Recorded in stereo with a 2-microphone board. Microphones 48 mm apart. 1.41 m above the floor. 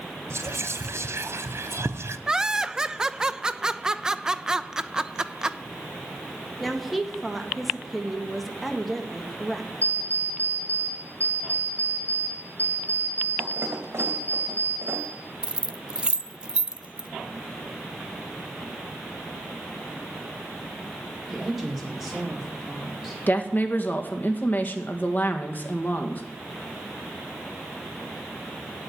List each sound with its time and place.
0.3 s whispering: 65° right (ahead or behind), 0.8 m
2.3 s laughter: 15° right (ahead or behind), 0.7 m
6.6 s a woman speaking: centre (ahead or behind), 1.6 m
9.8 s an alarm clock: 60° right (ahead or behind), 3.5 m
15.4 s keys jangling: 20° right (ahead or behind), 0.5 m
21.2 s a woman speaking: 5° right (ahead or behind), 4.5 m
23.3 s a woman speaking: 40° left (ahead or behind), 1.8 m